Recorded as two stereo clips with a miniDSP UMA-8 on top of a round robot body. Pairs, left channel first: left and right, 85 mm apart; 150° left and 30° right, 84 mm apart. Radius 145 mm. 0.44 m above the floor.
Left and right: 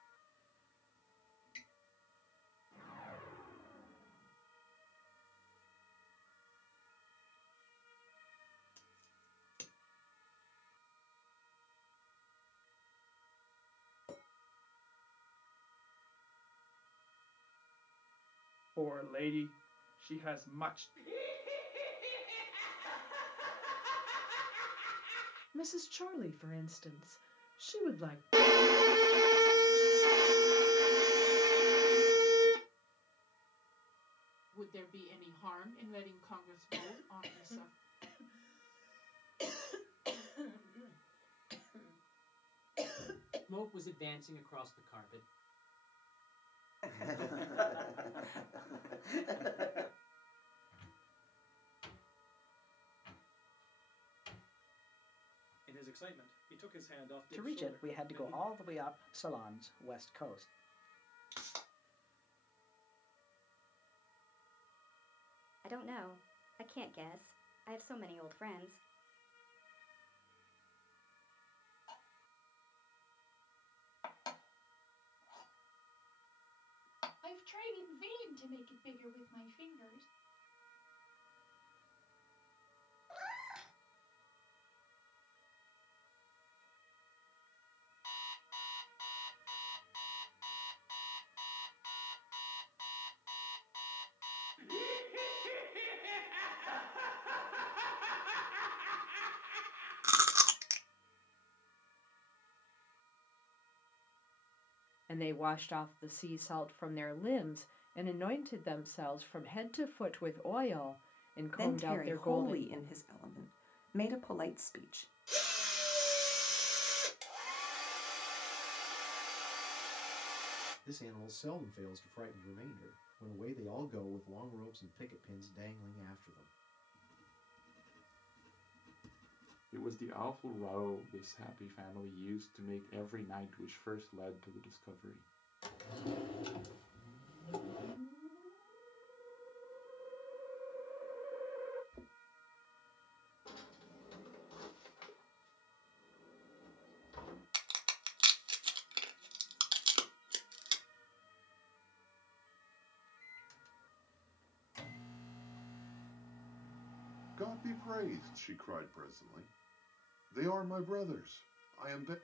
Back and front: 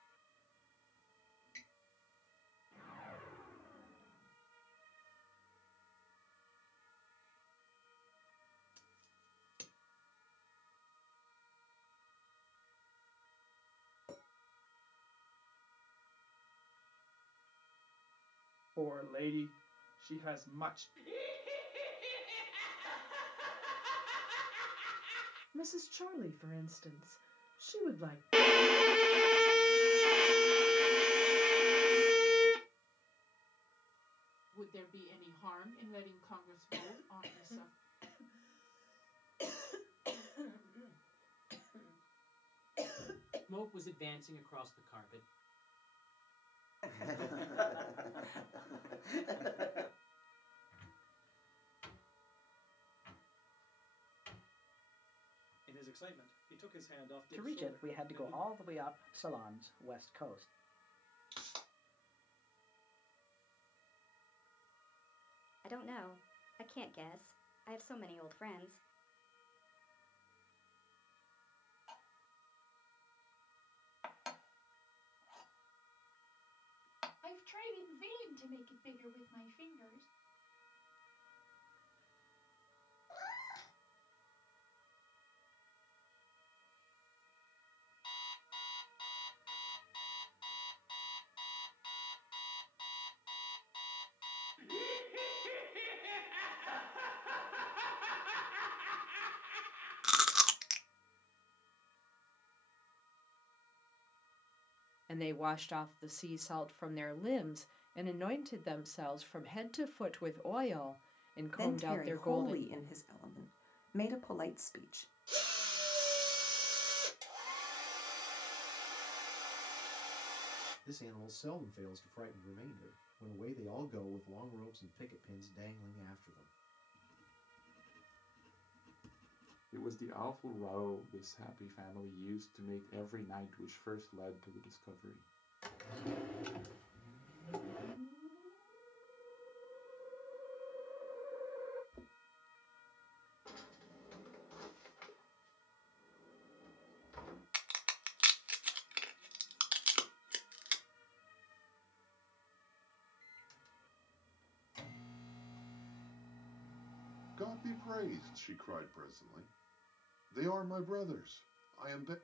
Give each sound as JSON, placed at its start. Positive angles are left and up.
{"t": 1.0, "sound": "a squeak", "azimuth_deg": 90, "distance_m": 1.5}
{"t": 2.7, "sound": "a whoosh", "azimuth_deg": 80, "distance_m": 1.5}
{"t": 8.8, "sound": "scissors", "azimuth_deg": 35, "distance_m": 1.3}
{"t": 14.1, "sound": "a clink", "azimuth_deg": 105, "distance_m": 1.6}
{"t": 18.8, "sound": "a woman speaking", "azimuth_deg": -20, "distance_m": 1.1}
{"t": 21.0, "sound": "laughter", "azimuth_deg": 60, "distance_m": 1.6}
{"t": 25.5, "sound": "a woman speaking", "azimuth_deg": 0, "distance_m": 0.9}
{"t": 28.3, "sound": "a violin", "azimuth_deg": -110, "distance_m": 0.5}
{"t": 34.5, "sound": "a woman speaking", "azimuth_deg": 120, "distance_m": 1.4}
{"t": 36.7, "sound": "a cough", "azimuth_deg": 160, "distance_m": 1.2}
{"t": 43.5, "sound": "a man speaking", "azimuth_deg": 105, "distance_m": 1.9}
{"t": 46.8, "sound": "laughter", "azimuth_deg": 125, "distance_m": 0.9}
{"t": 50.7, "sound": "a cupboard door", "azimuth_deg": 85, "distance_m": 2.0}
{"t": 55.7, "sound": "a man speaking", "azimuth_deg": 145, "distance_m": 1.9}
{"t": 57.3, "sound": "a man speaking", "azimuth_deg": 15, "distance_m": 0.8}
{"t": 61.3, "sound": "a pop", "azimuth_deg": -30, "distance_m": 1.3}
{"t": 65.6, "sound": "a woman speaking", "azimuth_deg": -145, "distance_m": 0.8}
{"t": 71.9, "sound": "cutlery clinking", "azimuth_deg": 55, "distance_m": 0.9}
{"t": 77.2, "sound": "a man speaking", "azimuth_deg": 90, "distance_m": 2.0}
{"t": 83.1, "sound": "a cat meowing", "azimuth_deg": -175, "distance_m": 0.7}
{"t": 88.0, "sound": "an alarm clock", "azimuth_deg": 140, "distance_m": 1.6}
{"t": 94.6, "sound": "laughter", "azimuth_deg": -65, "distance_m": 1.1}
{"t": 100.0, "sound": "chewing", "azimuth_deg": -110, "distance_m": 0.7}
{"t": 105.1, "sound": "a woman speaking", "azimuth_deg": 55, "distance_m": 0.8}
{"t": 111.6, "sound": "a woman speaking", "azimuth_deg": 130, "distance_m": 0.8}
{"t": 115.3, "sound": "a drill", "azimuth_deg": -5, "distance_m": 1.2}
{"t": 117.2, "sound": "a hair dryer", "azimuth_deg": -10, "distance_m": 1.4}
{"t": 120.8, "sound": "a man speaking", "azimuth_deg": 120, "distance_m": 1.9}
{"t": 126.9, "sound": "writing", "azimuth_deg": -65, "distance_m": 1.8}
{"t": 129.7, "sound": "a man speaking", "azimuth_deg": 140, "distance_m": 0.8}
{"t": 135.6, "sound": "a drawer", "azimuth_deg": 75, "distance_m": 0.7}
{"t": 136.9, "sound": "a whoosh", "azimuth_deg": -15, "distance_m": 1.2}
{"t": 141.9, "sound": "knocking", "azimuth_deg": -60, "distance_m": 0.8}
{"t": 143.4, "sound": "a drawer", "azimuth_deg": 75, "distance_m": 1.3}
{"t": 147.5, "sound": "a crack", "azimuth_deg": -105, "distance_m": 0.6}
{"t": 153.2, "sound": "a microwave", "azimuth_deg": 135, "distance_m": 1.9}
{"t": 157.4, "sound": "a man speaking", "azimuth_deg": -45, "distance_m": 1.0}